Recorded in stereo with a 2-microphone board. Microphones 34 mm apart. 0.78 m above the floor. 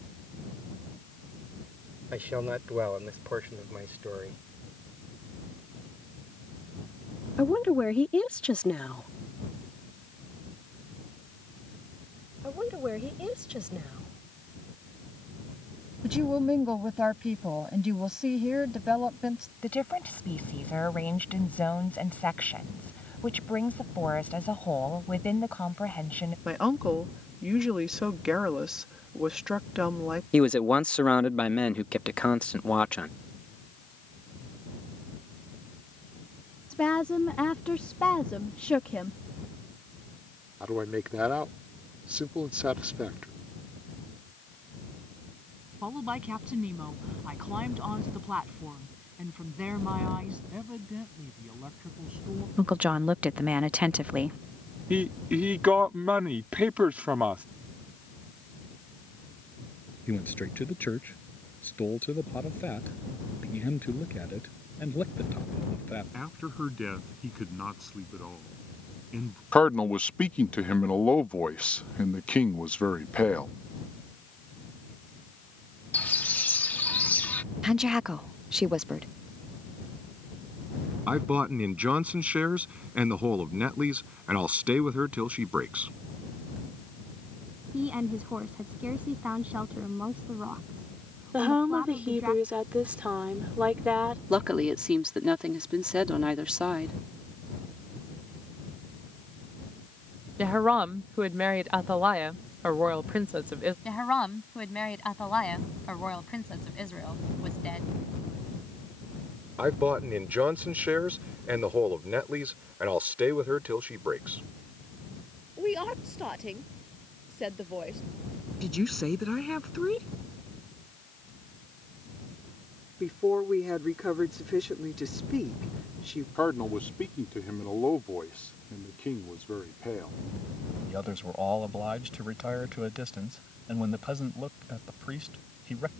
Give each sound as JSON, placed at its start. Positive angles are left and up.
{"t": 2.1, "sound": "a man speaking", "side_deg": -65}
{"t": 7.4, "sound": "a woman speaking", "side_deg": 40}
{"t": 12.4, "sound": "a woman speaking", "side_deg": -35}
{"t": 16.0, "sound": "a woman speaking", "side_deg": -20}
{"t": 19.6, "sound": "a woman speaking", "side_deg": 60}
{"t": 26.4, "sound": "a woman speaking", "side_deg": -20}
{"t": 30.3, "sound": "a man speaking", "side_deg": 40}
{"t": 36.7, "sound": "a woman speaking", "side_deg": 45}
{"t": 40.6, "sound": "a man speaking", "side_deg": -40}
{"t": 45.8, "sound": "a woman speaking", "side_deg": -40}
{"t": 50.5, "sound": "a man speaking", "side_deg": -45}
{"t": 52.6, "sound": "a woman speaking", "side_deg": -45}
{"t": 54.9, "sound": "a man speaking", "side_deg": -55}
{"t": 60.1, "sound": "a man speaking", "side_deg": 80}
{"t": 66.1, "sound": "a man speaking", "side_deg": -5}
{"t": 69.5, "sound": "a man speaking", "side_deg": 45}
{"t": 75.9, "sound": "a bird", "side_deg": 70}
{"t": 77.6, "sound": "a woman speaking", "side_deg": -20}
{"t": 81.1, "sound": "a man speaking", "side_deg": -50}
{"t": 87.7, "sound": "a woman speaking", "side_deg": -50}
{"t": 91.3, "sound": "a woman speaking", "side_deg": -50}
{"t": 94.3, "sound": "a woman speaking", "side_deg": -30}
{"t": 100.4, "sound": "a woman speaking", "side_deg": -50}
{"t": 103.8, "sound": "a woman speaking", "side_deg": 30}
{"t": 109.6, "sound": "a man speaking", "side_deg": -65}
{"t": 115.6, "sound": "a woman speaking", "side_deg": -20}
{"t": 118.6, "sound": "a woman speaking", "side_deg": 5}
{"t": 123.0, "sound": "a woman speaking", "side_deg": -10}
{"t": 126.3, "sound": "a man speaking", "side_deg": 55}
{"t": 130.9, "sound": "a man speaking", "side_deg": -25}